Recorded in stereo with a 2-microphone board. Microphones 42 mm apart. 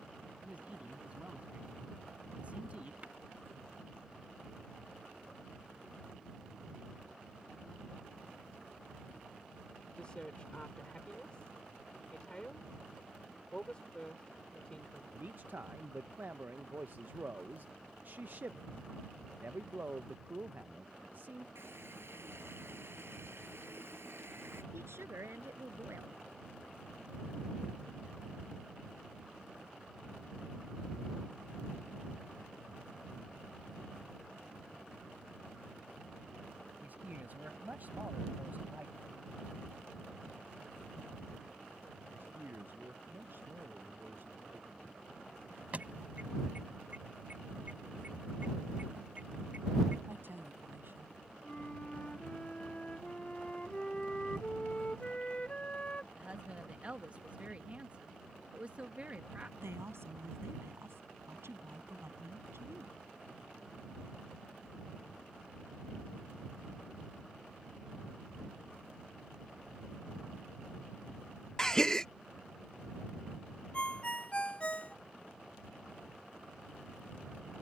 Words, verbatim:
日地灵不忘心地。The Search After Happiness, a tale, August first, eighteen twenty. Each time the clamoring voices rose, she shivered. Every blow of the cruel hammer seemed... Eat sugar and it will boil. His ears were much smaller than those of Michael. His ears were much smaller than those of Michael. I tell you, Felicia. The husband of the eldest was very handsome, but was so very proud. They also, as they passed, thought you like the lovely to you.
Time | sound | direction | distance
0.4 | a man speaking | 30° right (ahead or behind) | ?
3.0 | tapping | 40° right (ahead or behind) | ?
10.0 | a woman speaking | 25° left (ahead or behind) | ?
15.1 | a man speaking | 50° right (ahead or behind) | ?
21.6 | a running tap | 70° right (ahead or behind) | ?
24.7 | a woman speaking | 90° right | ?
36.8 | a man speaking | 45° right (ahead or behind) | ?
42.1 | a man speaking | 55° right (ahead or behind) | ?
45.7 | an alarm | 35° right (ahead or behind) | ?
50.1 | a woman speaking | 55° right (ahead or behind) | ?
51.4 | a flute | 30° left (ahead or behind) | ?
56.1 | a woman speaking | 30° right (ahead or behind) | ?
59.6 | a woman speaking | 75° right (ahead or behind) | ?
71.6 | a gasp | 15° left (ahead or behind) | ?
73.7 | a ringtone | 30° left (ahead or behind) | ?